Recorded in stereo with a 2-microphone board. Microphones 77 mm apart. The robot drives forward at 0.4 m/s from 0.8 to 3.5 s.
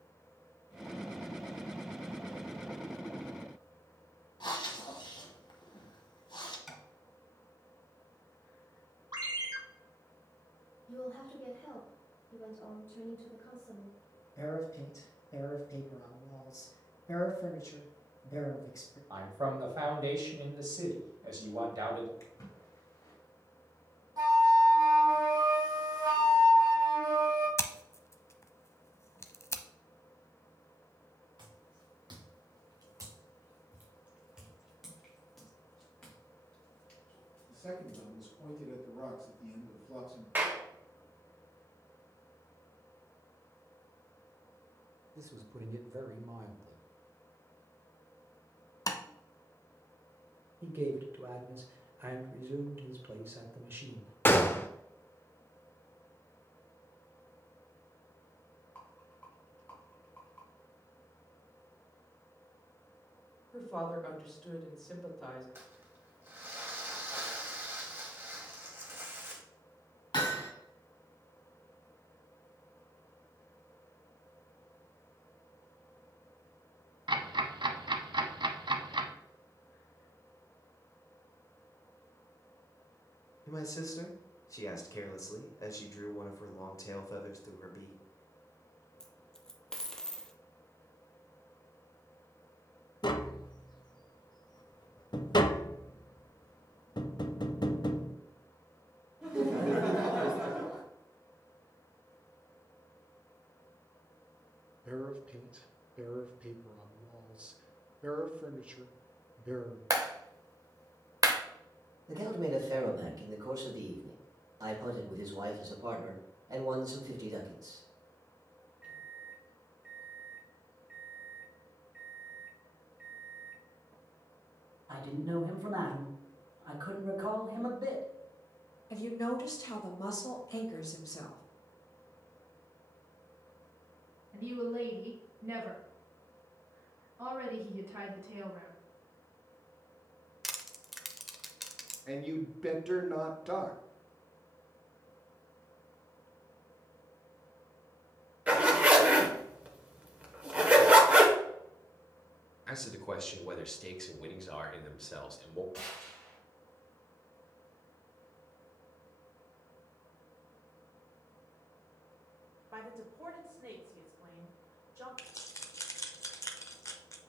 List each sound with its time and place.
4.4 s breathing: 80° left, 1.2 m
6.7 s tapping: centre (ahead or behind), 1.8 m
9.1 s a ringtone: 65° right (ahead or behind), 1.3 m
10.9 s a woman speaking: 30° left (ahead or behind), 1.7 m
14.4 s a man speaking: 45° left (ahead or behind), 1.6 m
19.1 s a man speaking: 55° right (ahead or behind), 2 m
22.2 s a splash: 50° left (ahead or behind), 2.5 m
24.2 s a flute: 55° right (ahead or behind), 2.5 m
27.6 s scissors: 35° left (ahead or behind), 0.5 m
31.4 s footsteps: 80° right, 2 m; by 38.0 s 15° left (ahead or behind), 5.5 m
37.5 s a man speaking: centre (ahead or behind), 2.5 m
40.4 s a clap: 25° right (ahead or behind), 1.3 m
45.1 s a man speaking: 40° right (ahead or behind), 1.0 m
48.9 s tapping: 50° left (ahead or behind), 0.6 m
50.6 s a man speaking: 30° right (ahead or behind), 1.4 m
54.2 s a gunshot: 30° left (ahead or behind), 0.6 m
58.8 s a rattle: 20° left (ahead or behind), 2.5 m
63.5 s a woman speaking: 5° left (ahead or behind), 1.9 m
65.5 s crumpling: 30° right (ahead or behind), 1.7 m
70.1 s hammering: 80° left, 1.9 m
77.1 s ticking: 80° right, 0.7 m
83.5 s a man speaking: 50° left (ahead or behind), 1.2 m
89.0 s a dropped coin: 5° left (ahead or behind), 0.7 m
93.0 s tapping: 70° left (ahead or behind), 0.5 m
99.2 s laughter: 15° right (ahead or behind), 3.5 m
104.8 s a man speaking: 15° right (ahead or behind), 0.7 m
109.9 s a clap: 50° right (ahead or behind), 1.0 m
112.1 s a man speaking: 60° right (ahead or behind), 2.5 m
118.8 s a microwave: 15° right (ahead or behind), 1.4 m
124.9 s a man speaking: 70° right (ahead or behind), 3 m
128.9 s a woman speaking: 50° left (ahead or behind), 1.5 m
134.3 s a woman speaking: 35° right (ahead or behind), 3.5 m
140.4 s crushing: centre (ahead or behind), 0.7 m
142.1 s a man speaking: 5° right (ahead or behind), 0.8 m
148.5 s a zipper: 20° right (ahead or behind), 1.2 m
152.7 s a man speaking: 5° left (ahead or behind), 1.2 m
155.7 s a gunshot: 10° left (ahead or behind), 3.5 m
162.7 s a woman speaking: 40° right (ahead or behind), 1.8 m
165.2 s keys jangling: 45° left (ahead or behind), 0.7 m